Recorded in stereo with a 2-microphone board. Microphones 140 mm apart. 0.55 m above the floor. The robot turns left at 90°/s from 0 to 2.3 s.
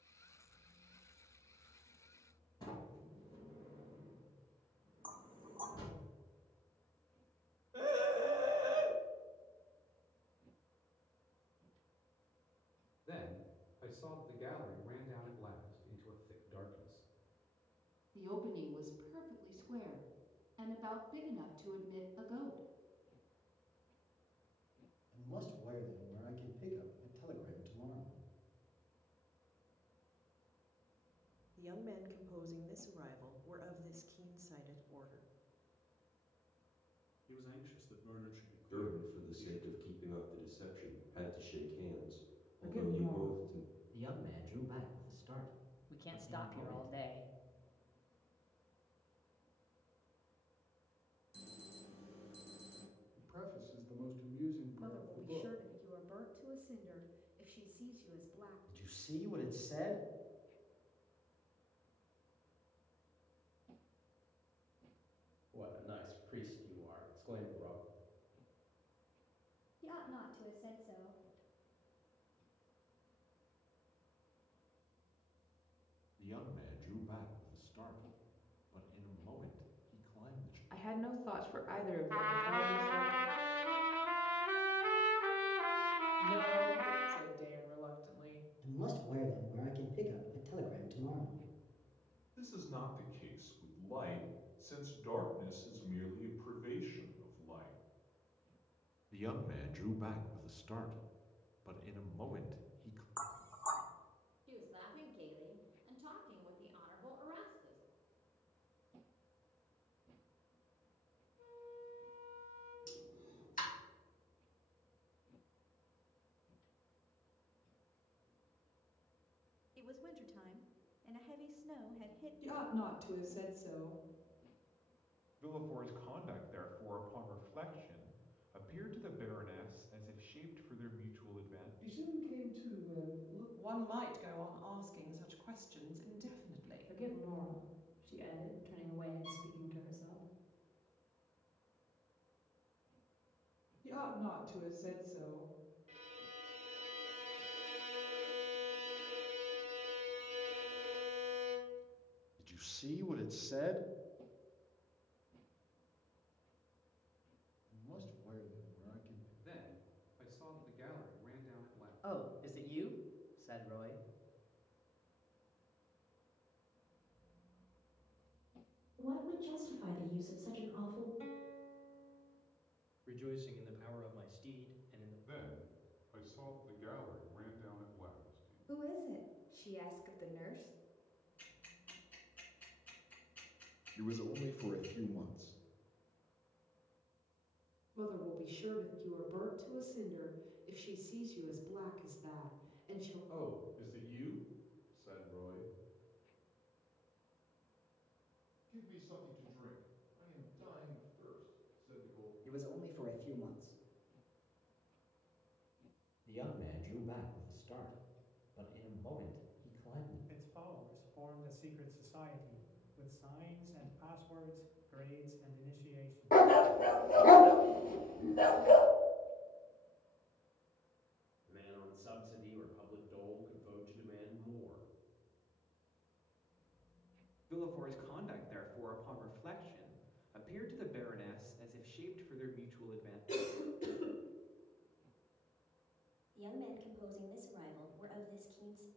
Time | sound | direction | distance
2.6 | a sliding door | 30° left (ahead or behind) | 2.5 m
5.0 | knocking | 35° right (ahead or behind) | 0.8 m
7.7 | a scream | 30° right (ahead or behind) | 2.0 m
13.1 | a man speaking | 35° left (ahead or behind) | 1.6 m
18.1 | a woman speaking | 30° right (ahead or behind) | 1.1 m
25.1 | a man speaking | 70° left (ahead or behind) | 2 m
31.6 | a woman speaking | 20° right (ahead or behind) | 0.6 m
37.3 | a man speaking | 45° left (ahead or behind) | 0.9 m
38.7 | a man speaking | 40° left (ahead or behind) | 1.6 m
42.6 | a woman speaking | 20° left (ahead or behind) | 1.2 m
43.9 | a man speaking | 30° right (ahead or behind) | 1.8 m
45.9 | a man speaking | 25° left (ahead or behind) | 0.7 m
51.3 | an alarm | 50° left (ahead or behind) | 2.5 m
53.2 | a man speaking | 20° right (ahead or behind) | 1.3 m
54.8 | a woman speaking | 10° right (ahead or behind) | 1.0 m
58.7 | a man speaking | 10° left (ahead or behind) | 1.3 m
65.5 | a man speaking | 30° right (ahead or behind) | 1.5 m
69.8 | a woman speaking | 35° left (ahead or behind) | 0.8 m
76.2 | a man speaking | 40° left (ahead or behind) | 1.1 m
80.7 | a woman speaking | 5° left (ahead or behind) | 0.8 m
82.1 | a trumpet | 10° right (ahead or behind) | 0.9 m
86.2 | a woman speaking | 45° left (ahead or behind) | 1.4 m
88.6 | a man speaking | 55° left (ahead or behind) | 2.5 m
92.4 | a man speaking | 20° left (ahead or behind) | 2.5 m
99.1 | a man speaking | centre (ahead or behind) | 0.8 m
103.2 | knocking | 15° left (ahead or behind) | 0.9 m
104.5 | a woman speaking | 45° right (ahead or behind) | 0.8 m
111.4 | a flute | 55° left (ahead or behind) | 1.7 m
112.9 | a pop | 75° left (ahead or behind) | 2.5 m
119.8 | a woman speaking | 5° right (ahead or behind) | 0.8 m
122.4 | a woman speaking | 45° left (ahead or behind) | 1.7 m
125.4 | a man speaking | 10° right (ahead or behind) | 1.0 m
131.8 | a man speaking | 55° right (ahead or behind) | 2 m
133.6 | a woman speaking | 15° right (ahead or behind) | 1.0 m
136.9 | a woman speaking | 70° left (ahead or behind) | 2.5 m
139.2 | a violin | 70° left (ahead or behind) | 2.5 m
143.8 | a woman speaking | 65° left (ahead or behind) | 1.8 m
145.9 | a violin | 50° right (ahead or behind) | 0.7 m
152.4 | a man speaking | centre (ahead or behind) | 0.6 m
157.7 | a man speaking | 15° left (ahead or behind) | 0.9 m
159.4 | a man speaking | 5° left (ahead or behind) | 1.0 m
162.0 | a man speaking | 20° left (ahead or behind) | 0.8 m
169.0 | a woman speaking | 30° right (ahead or behind) | 2.5 m
171.2 | a guitar | 50° left (ahead or behind) | 1.0 m
173.1 | a man speaking | 5° right (ahead or behind) | 1.1 m
175.3 | a man speaking | 20° left (ahead or behind) | 1.2 m
178.7 | a woman speaking | 35° left (ahead or behind) | 3 m
181.4 | ticking | 10° left (ahead or behind) | 2 m
184.0 | a man speaking | 15° left (ahead or behind) | 0.7 m
187.9 | a woman speaking | 40° right (ahead or behind) | 1.8 m
193.3 | a man speaking | 25° left (ahead or behind) | 1.4 m
198.7 | a man speaking | 40° right (ahead or behind) | 1.7 m
202.4 | a man speaking | 15° left (ahead or behind) | 1.2 m
206.3 | a man speaking | 25° left (ahead or behind) | 2.5 m
210.3 | a man speaking | 20° right (ahead or behind) | 1.1 m
216.3 | a dog barking | 80° left | 0.6 m
221.5 | a man speaking | 20° right (ahead or behind) | 1.4 m
227.5 | a man speaking | 5° left (ahead or behind) | 1.4 m
233.3 | a cough | 60° left (ahead or behind) | 2.0 m
236.3 | a woman speaking | 35° right (ahead or behind) | 1.6 m